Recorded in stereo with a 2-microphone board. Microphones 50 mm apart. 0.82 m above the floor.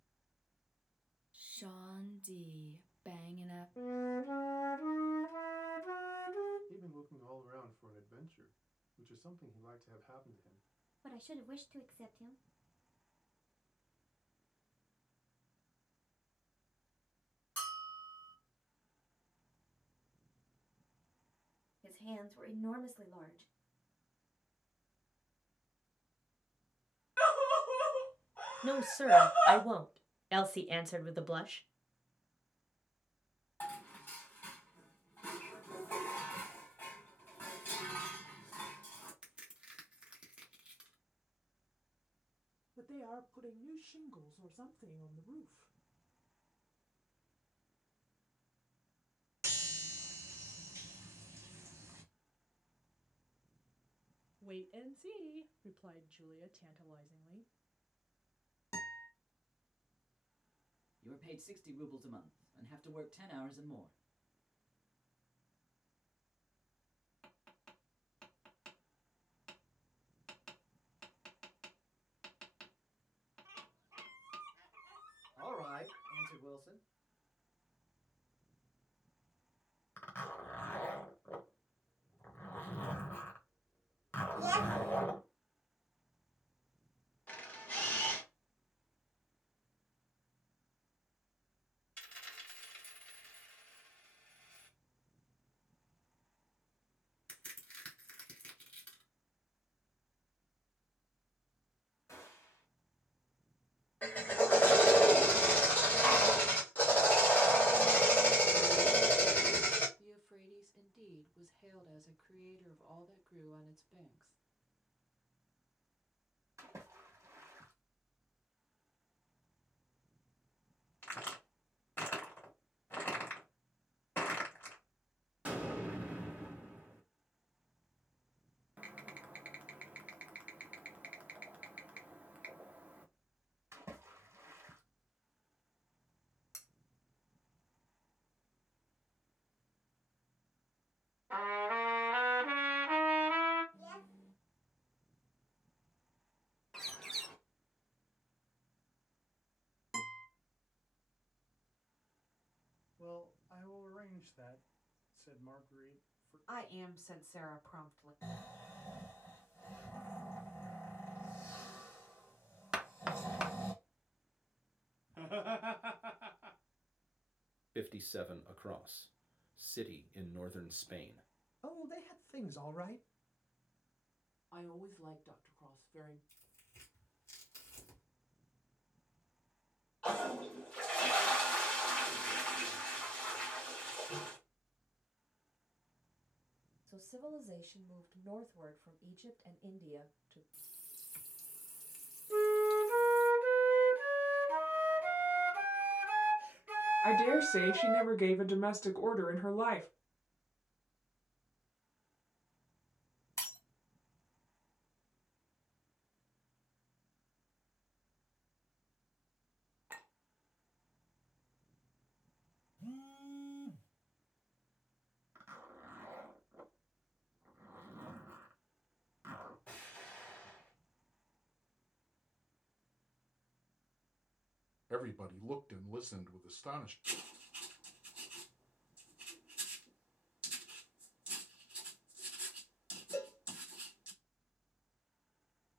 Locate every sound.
1.3 s a woman speaking: 25° right (ahead or behind), 0.5 m
3.8 s a flute: 70° left (ahead or behind), 0.6 m
6.7 s a man speaking: 20° right (ahead or behind), 1.2 m
11.0 s a woman speaking: 20° right (ahead or behind), 0.7 m
17.6 s a bell: 25° left (ahead or behind), 1.5 m
21.8 s a woman speaking: 25° left (ahead or behind), 1.4 m
27.2 s a scream: 30° left (ahead or behind), 0.7 m
28.6 s a woman speaking: 10° right (ahead or behind), 0.6 m
33.6 s dishes clattering: 40° left (ahead or behind), 1.6 m
39.2 s a crack: 20° right (ahead or behind), 0.9 m
42.8 s a woman speaking: 5° right (ahead or behind), 1.0 m
49.4 s a chime: 65° right (ahead or behind), 0.9 m
54.4 s a woman speaking: 20° right (ahead or behind), 0.5 m
58.7 s a guitar: 60° left (ahead or behind), 1.0 m
61.0 s a man speaking: 20° right (ahead or behind), 1.2 m
67.2 s tapping: 15° left (ahead or behind), 1.6 m
73.5 s a bird: 80° right, 0.9 m
75.4 s a man speaking: 5° left (ahead or behind), 1.2 m
80.0 s a zipper: 40° left (ahead or behind), 0.9 m
84.4 s a child speaking: 65° right (ahead or behind), 0.7 m
87.3 s a camera shutter: 30° left (ahead or behind), 1.0 m
92.0 s a dropped coin: 30° left (ahead or behind), 1.6 m
97.3 s a crack: 30° left (ahead or behind), 1.7 m
102.1 s a gunshot: 80° left, 1.5 m
104.0 s a drill: 35° left (ahead or behind), 1.2 m
110.0 s a woman speaking: 10° right (ahead or behind), 1.2 m
116.6 s a splash: 70° right (ahead or behind), 1.0 m
121.0 s a crack: 40° left (ahead or behind), 1.7 m
125.5 s an explosion: 30° right (ahead or behind), 1.3 m
128.8 s typing on a keyboard: 30° right (ahead or behind), 0.5 m
133.7 s a splash: 60° right (ahead or behind), 1.3 m
136.5 s cutlery clinking: 70° left (ahead or behind), 0.5 m
141.3 s a trumpet: 40° right (ahead or behind), 1.3 m
143.7 s a child speaking: 50° left (ahead or behind), 1.3 m
146.7 s a bird: 10° left (ahead or behind), 0.6 m
149.9 s a guitar: 10° right (ahead or behind), 1.4 m
153.0 s a man speaking: 65° left (ahead or behind), 1.8 m
156.5 s a woman speaking: 60° left (ahead or behind), 1.9 m
158.2 s snoring: 50° left (ahead or behind), 1.7 m
162.7 s knocking: 15° right (ahead or behind), 0.6 m
165.1 s laughter: 40° right (ahead or behind), 1.1 m
167.8 s a man speaking: 35° right (ahead or behind), 0.6 m
171.6 s a man speaking: 55° left (ahead or behind), 0.6 m
174.5 s a woman speaking: 40° left (ahead or behind), 0.8 m
176.3 s tearing paper: 60° left (ahead or behind), 1.5 m
180.0 s a toilet flushing: 25° left (ahead or behind), 1.3 m
186.9 s a woman speaking: 65° right (ahead or behind), 1.0 m
190.5 s a running tap: 5° right (ahead or behind), 0.9 m
192.3 s a flute: 35° right (ahead or behind), 0.7 m
197.0 s a woman speaking: 65° left (ahead or behind), 0.9 m
203.4 s breaking glass: 65° left (ahead or behind), 1.2 m
209.9 s a clink: 35° right (ahead or behind), 0.6 m
212.8 s a phone buzzing: 35° left (ahead or behind), 1.0 m
215.3 s a zipper: 50° right (ahead or behind), 0.9 m
219.7 s an explosion: 25° left (ahead or behind), 1.3 m
224.9 s a man speaking: 25° right (ahead or behind), 0.6 m
227.0 s writing: 25° right (ahead or behind), 1.4 m
233.1 s a cowbell: 65° left (ahead or behind), 0.7 m